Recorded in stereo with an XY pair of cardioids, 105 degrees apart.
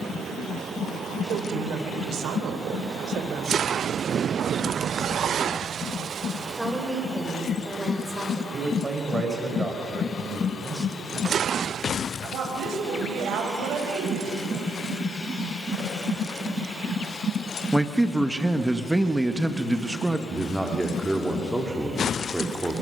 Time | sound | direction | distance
1.3 | a woman speaking | 70° right | 3.5 m
6.6 | a woman speaking | 10° right | 5 m
8.5 | a man speaking | 25° right | 5.5 m
12.2 | a woman speaking | 65° right | 7 m
17.7 | a man speaking | 10° right | 1.2 m
20.3 | a man speaking | 10° right | 2.5 m